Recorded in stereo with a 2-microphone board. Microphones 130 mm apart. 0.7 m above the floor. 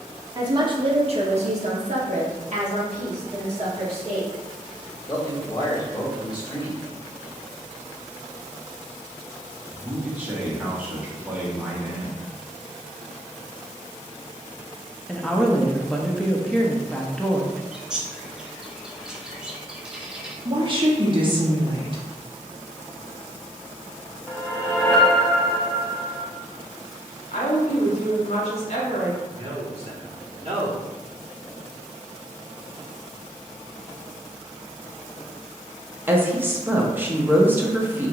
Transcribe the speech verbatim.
As much literature was used on suffrage as on peace in the suffrage state. Looking wires broke in the street. Who could say how such play might end? An hour later, Butterby appeared at the back door. Why should we dissimulate? I will be with you as much as ever. No, Senator. No. As he spoke, she rose to her feet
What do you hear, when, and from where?
0.3 s a woman speaking: 25° right (ahead or behind), 1.0 m; by 4.3 s 50° right (ahead or behind), 2 m
5.1 s a man speaking: 35° left (ahead or behind), 1.9 m
9.7 s a man speaking: 15° right (ahead or behind), 1.3 m
15.1 s a woman speaking: 5° left (ahead or behind), 0.7 m
17.7 s a bird: 5° right (ahead or behind), 0.7 m
20.4 s a woman speaking: 35° right (ahead or behind), 1.3 m
24.3 s a whoosh: 10° left (ahead or behind), 1.0 m
27.3 s a woman speaking: 55° left (ahead or behind), 1.7 m
29.3 s a man speaking: 50° right (ahead or behind), 1.5 m
36.1 s a woman speaking: 15° right (ahead or behind), 0.8 m